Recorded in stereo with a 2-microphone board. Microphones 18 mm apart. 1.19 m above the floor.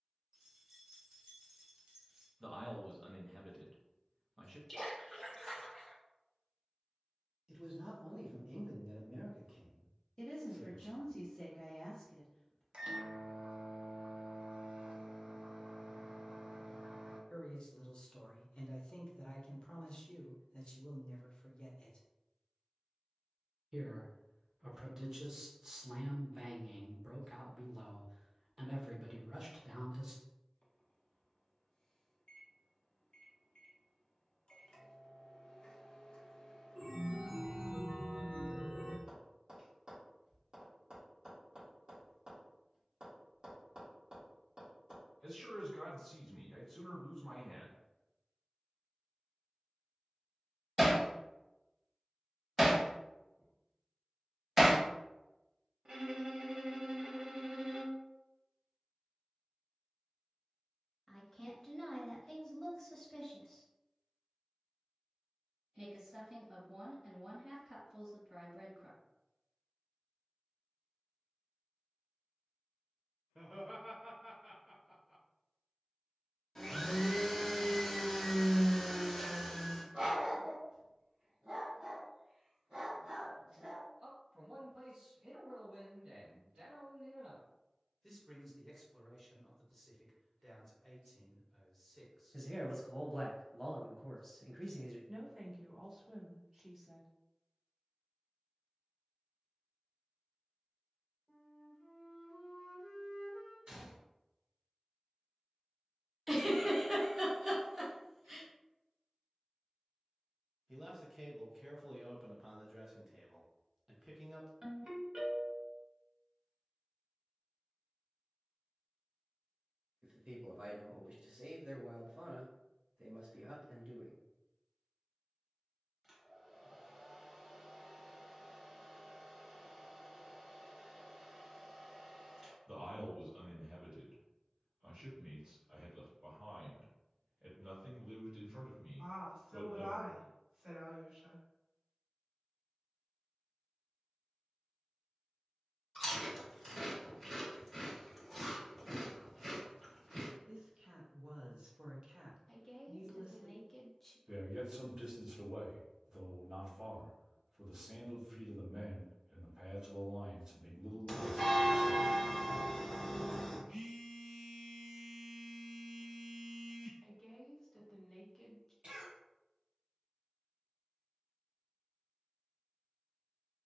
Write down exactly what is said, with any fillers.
The isle was uninhabited. My ship... It was not only from England that America came. It isn't for Jonesy's sake I ask it. Curious little story, and I think that I can promise you that you will never forget it. Here, a prodigious slam-banging broke out below, and everybody rushed down to... As sure as God sees me, I'd sooner lose my head. I can't deny that things look suspicious. Make a stuffing of one and one half cupfuls of dry breadcrumb. Up from one place in a whirlwind and down in another. This brings the exploration of the Pacific down to eighteen oh six. His hair was coal black, long and coarse, increasing his... No, thank you, I'll swim, she said. He left the cable carefully open upon the dressing table, and picking up... If the people of Idaho wish to save their wild fauna, they must be up and doing. The isle was uninhabited. My shipmates I had left behind, and nothing lived in front of me. Ah, so would I, said Alyosha. This cat was, for a cat, I gazed needlessly... at the naked... They are yet some distance away, though not far, for the sandaled feet of the men and the pads of the lions make little noise. I gazed at the naked...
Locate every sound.
0.3 s keys jangling: 40° right (ahead or behind), 0.9 m; by 2.3 s 50° right (ahead or behind), 0.7 m
2.4 s a man speaking: 5° right (ahead or behind), 0.6 m
4.7 s a splash: 5° right (ahead or behind), 1.0 m
7.5 s a man speaking: 40° right (ahead or behind), 1.4 m
10.2 s a woman speaking: 45° left (ahead or behind), 0.6 m
12.7 s a microwave: 65° right (ahead or behind), 0.5 m
17.3 s a man speaking: 70° left (ahead or behind), 0.6 m
23.7 s a man speaking: 25° right (ahead or behind), 0.7 m
30.6 s a microwave: 70° left (ahead or behind), 0.6 m
36.8 s a chime: 75° right (ahead or behind), 1.0 m
39.1 s tapping: 60° right (ahead or behind), 1.1 m
45.2 s a man speaking: 10° right (ahead or behind), 0.8 m
50.8 s hammering: 20° right (ahead or behind), 0.5 m
55.9 s a violin: 45° right (ahead or behind), 0.7 m
61.1 s a woman speaking: 20° left (ahead or behind), 1.2 m
65.8 s a woman speaking: 40° right (ahead or behind), 1.2 m
73.3 s laughter: 30° right (ahead or behind), 0.7 m
76.5 s a blender: 15° left (ahead or behind), 1.3 m
79.9 s a dog barking: 55° right (ahead or behind), 1.2 m
84.0 s a man speaking: 70° right (ahead or behind), 1.5 m
88.0 s a man speaking: 10° left (ahead or behind), 1.0 m
92.3 s a man speaking: 15° left (ahead or behind), 0.6 m
95.1 s a woman speaking: 20° right (ahead or behind), 0.7 m
101.3 s a flute: 20° left (ahead or behind), 1.1 m
103.7 s a gunshot: 75° right (ahead or behind), 1.2 m
106.3 s a giggle: 20° right (ahead or behind), 0.8 m
110.7 s a man speaking: 15° right (ahead or behind), 0.8 m
114.6 s a ringtone: 55° right (ahead or behind), 1.2 m
120.0 s a man speaking: 70° right (ahead or behind), 0.6 m
126.0 s a hair dryer: 30° right (ahead or behind), 1.0 m
132.7 s a man speaking: 70° right (ahead or behind), 1.2 m
139.0 s a woman speaking: 70° right (ahead or behind), 1.3 m
145.9 s chewing: 10° right (ahead or behind), 1.2 m
150.5 s a woman speaking: 80° right, 0.7 m
152.5 s a woman speaking: 20° left (ahead or behind), 0.7 m
154.3 s a man speaking: 25° right (ahead or behind), 1.0 m
161.1 s a bell: 25° left (ahead or behind), 1.2 m
163.7 s a phone buzzing: 50° right (ahead or behind), 1.0 m
167.0 s a woman speaking: 35° left (ahead or behind), 0.7 m
168.8 s a cough: 75° right (ahead or behind), 1.2 m